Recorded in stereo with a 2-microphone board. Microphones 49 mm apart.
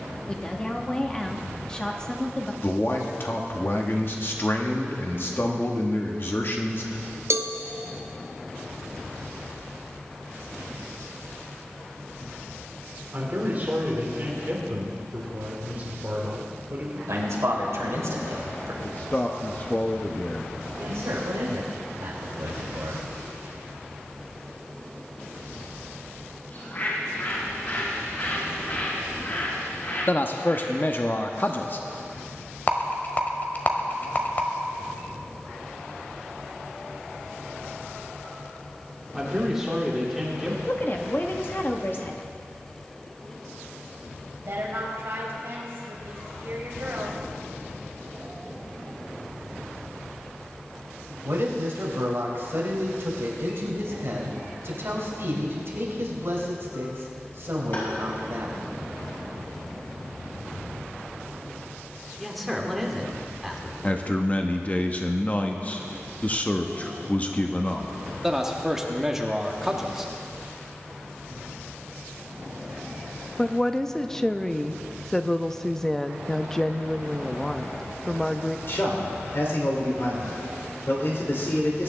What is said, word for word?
We dug our way out, shot some of the... The white-topped wagons strained and stumbled in their exertions. I'm very sorry that you can't get them, replied Missus Bartle. But it... Diane's father turned instantly. He stopped and swallowed again. Yes, sir. What is it? Let us first measure our cudgels. I'm very sorry they can't get them. Look at him, waving his hat over his head. Better not try to fence with these superior girls. What if Mister Verloc suddenly took it into his head to tell Stevie to take his blessed sticks somewhere out that way? Yes, sir. What is it? After many days and nights, the search was given up. Let us first measure our cudgels. But what is it, Cherie? Said little Suzanne, now genuinely alarmed. For Marguerite shot, passing over the island, fell into the sea at a distance.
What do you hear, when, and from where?
0.3 s a woman speaking: 15° left (ahead or behind), 1.2 m
2.6 s a man speaking: 50° left (ahead or behind), 1.4 m
7.3 s a cowbell: 60° right (ahead or behind), 0.7 m
13.1 s a man speaking: 35° right (ahead or behind), 2.5 m
17.1 s a man speaking: 70° right (ahead or behind), 3 m
18.8 s a man speaking: 35° left (ahead or behind), 0.7 m
20.8 s a man speaking: 75° right (ahead or behind), 3 m
26.5 s a bird: 50° left (ahead or behind), 4.5 m
30.1 s a man speaking: 40° left (ahead or behind), 0.7 m
32.7 s a rattle: 40° left (ahead or behind), 1.2 m
39.1 s a man speaking: 5° right (ahead or behind), 2.5 m
40.6 s a woman speaking: 45° left (ahead or behind), 1.2 m
44.5 s a woman speaking: 50° right (ahead or behind), 4 m
51.2 s a man speaking: 55° right (ahead or behind), 3 m
57.7 s tapping: 45° left (ahead or behind), 4.5 m
62.2 s a man speaking: centre (ahead or behind), 1.7 m
63.8 s a man speaking: 30° left (ahead or behind), 1.0 m
68.2 s a man speaking: 5° right (ahead or behind), 1.2 m
73.4 s a woman speaking: 10° left (ahead or behind), 0.6 m
78.7 s a man speaking: 55° left (ahead or behind), 2 m